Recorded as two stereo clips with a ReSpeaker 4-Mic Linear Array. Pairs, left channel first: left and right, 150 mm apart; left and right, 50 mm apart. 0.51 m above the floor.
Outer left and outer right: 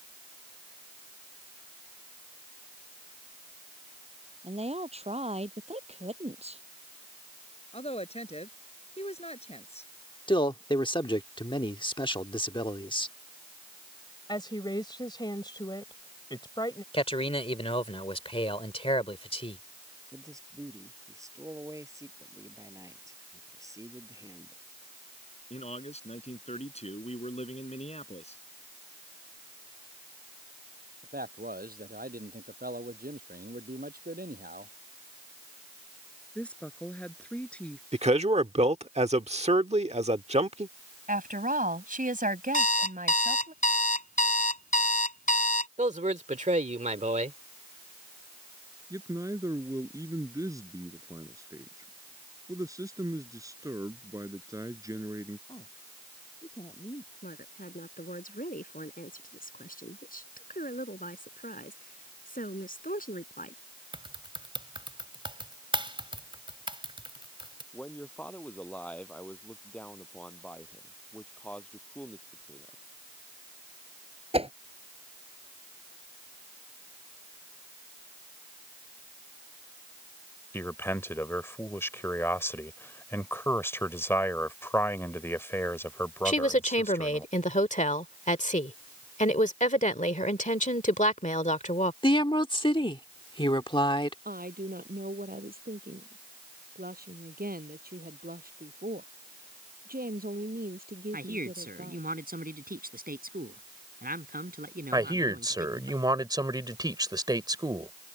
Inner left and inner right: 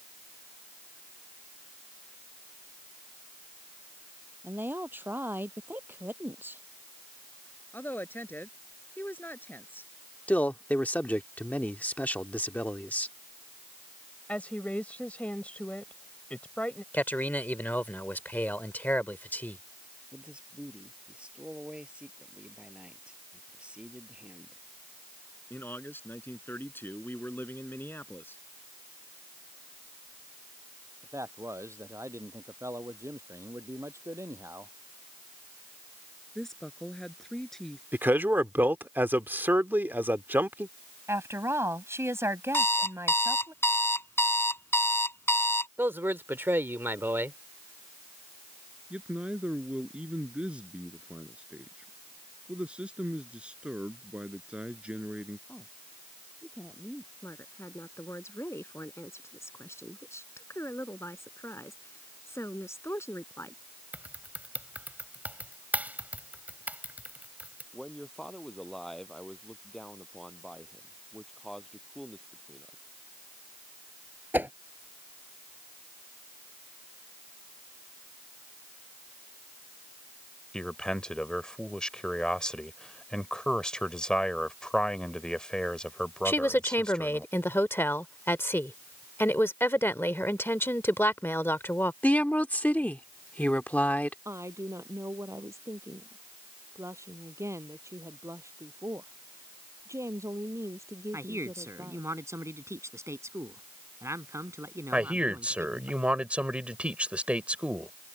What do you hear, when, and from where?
4.4 s a woman speaking: 45° right (ahead or behind)
7.7 s a woman speaking: 45° left (ahead or behind)
10.3 s a man speaking: 35° left (ahead or behind)
14.3 s a woman speaking: 30° left (ahead or behind)
16.9 s a man speaking: 40° left (ahead or behind)
20.1 s a man speaking: 20° right (ahead or behind)
25.5 s a man speaking: 45° left (ahead or behind)
31.0 s a man speaking: 80° right
36.4 s a woman speaking: 10° left (ahead or behind)
37.9 s a man speaking: 45° right (ahead or behind)
41.1 s a woman speaking: 65° right (ahead or behind)
42.5 s an alarm clock: 60° left (ahead or behind)
45.8 s a man speaking: 55° right (ahead or behind)
48.9 s a man speaking: 20° right (ahead or behind)
55.5 s a woman speaking: 35° left (ahead or behind)
57.2 s a woman speaking: 70° left (ahead or behind)
63.9 s typing on a keyboard: 35° right (ahead or behind)
67.7 s a man speaking: 10° left (ahead or behind)
74.3 s a whoosh: 40° right (ahead or behind)
80.5 s a man speaking: 15° left (ahead or behind)
86.2 s a woman speaking: 55° left (ahead or behind)
92.0 s a woman speaking: 35° left (ahead or behind)
94.2 s a woman speaking: 80° right
101.1 s a man speaking: 80° right
104.9 s a man speaking: 25° right (ahead or behind)